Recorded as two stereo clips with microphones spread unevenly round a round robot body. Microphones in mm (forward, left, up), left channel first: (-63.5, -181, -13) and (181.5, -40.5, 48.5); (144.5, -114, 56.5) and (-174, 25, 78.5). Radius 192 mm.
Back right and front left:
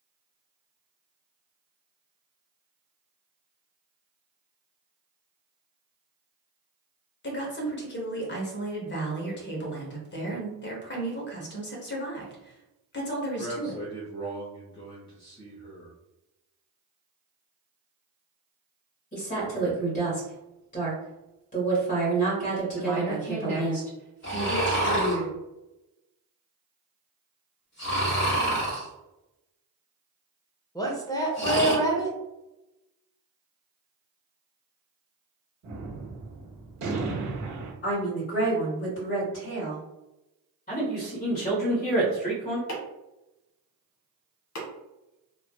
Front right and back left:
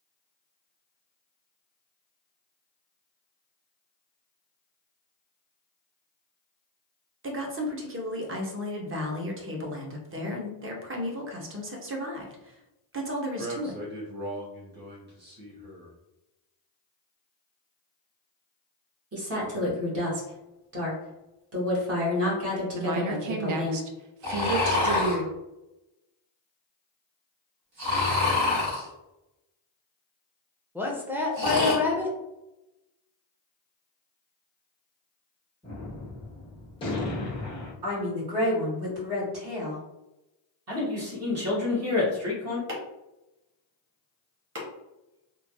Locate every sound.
7.2 s a woman speaking: 155° right, 0.7 m
13.4 s a man speaking: 170° right, 1.0 m
19.1 s a woman speaking: 175° right, 1.2 m
22.8 s a woman speaking: 140° left, 0.5 m
24.2 s snoring: 150° left, 1.4 m
30.8 s a woman speaking: 120° right, 0.6 m
35.6 s a gunshot: 40° left, 1.1 m
37.8 s a woman speaking: 160° left, 1.9 m
40.7 s a man speaking: straight behind, 1.2 m
42.7 s chopping: 145° right, 1.1 m